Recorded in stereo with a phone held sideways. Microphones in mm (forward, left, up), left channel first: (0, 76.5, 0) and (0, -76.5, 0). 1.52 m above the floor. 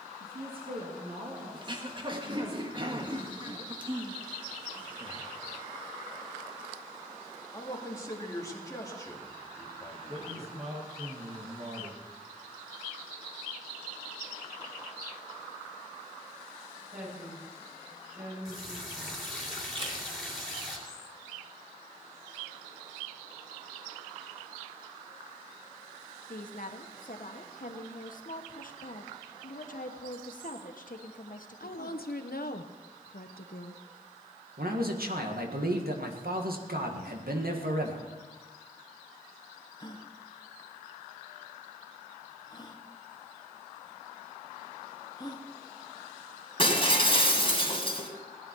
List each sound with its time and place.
0.2 s a woman speaking: 80° right, 2.5 m; by 2.5 s 45° right (ahead or behind), 3.5 m
1.5 s throat clearing: 30° right (ahead or behind), 1.5 m
7.5 s a man speaking: 20° left (ahead or behind), 2.5 m
10.1 s a man speaking: 40° right (ahead or behind), 2.5 m
16.9 s a woman speaking: 60° right (ahead or behind), 7.5 m
18.4 s a running tap: centre (ahead or behind), 4 m
19.8 s a camera shutter: 40° right (ahead or behind), 3 m
26.3 s a woman speaking: 65° left (ahead or behind), 1.4 m
31.6 s a woman speaking: 80° left, 1.1 m
34.6 s a man speaking: 80° right, 1.9 m
39.8 s a gasp: 30° left (ahead or behind), 1.1 m
46.6 s breaking glass: 35° left (ahead or behind), 2.5 m